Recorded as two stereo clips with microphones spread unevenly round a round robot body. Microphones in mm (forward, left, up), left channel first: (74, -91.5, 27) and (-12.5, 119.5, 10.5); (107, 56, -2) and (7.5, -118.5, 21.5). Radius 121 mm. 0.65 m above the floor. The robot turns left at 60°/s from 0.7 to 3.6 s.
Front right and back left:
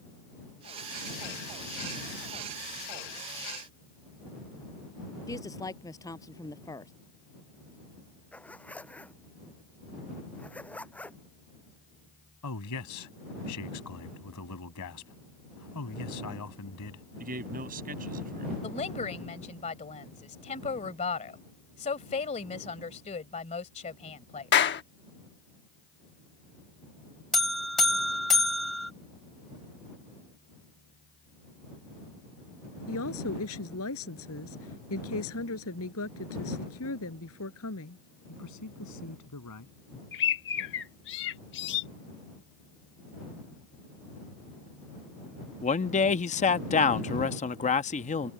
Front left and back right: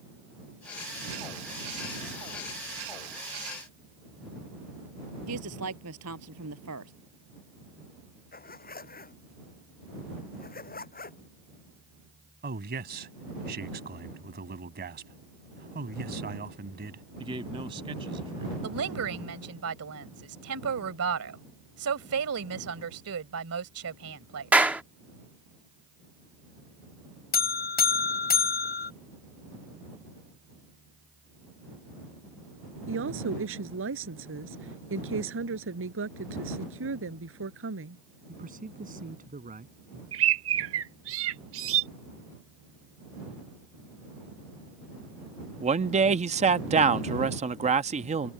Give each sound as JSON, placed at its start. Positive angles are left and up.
{"t": 5.3, "sound": "a woman speaking", "azimuth_deg": -145}
{"t": 8.3, "sound": "a zipper", "azimuth_deg": 15}
{"t": 12.4, "sound": "a man speaking", "azimuth_deg": -80}
{"t": 17.2, "sound": "a man speaking", "azimuth_deg": 170}
{"t": 18.6, "sound": "a woman speaking", "azimuth_deg": -130}
{"t": 24.5, "sound": "a clap", "azimuth_deg": -35}
{"t": 27.3, "sound": "a buzzer", "azimuth_deg": 20}
{"t": 32.9, "sound": "a woman speaking", "azimuth_deg": -105}
{"t": 38.3, "sound": "a man speaking", "azimuth_deg": -70}
{"t": 40.1, "sound": "a bird", "azimuth_deg": -115}
{"t": 45.6, "sound": "a man speaking", "azimuth_deg": -95}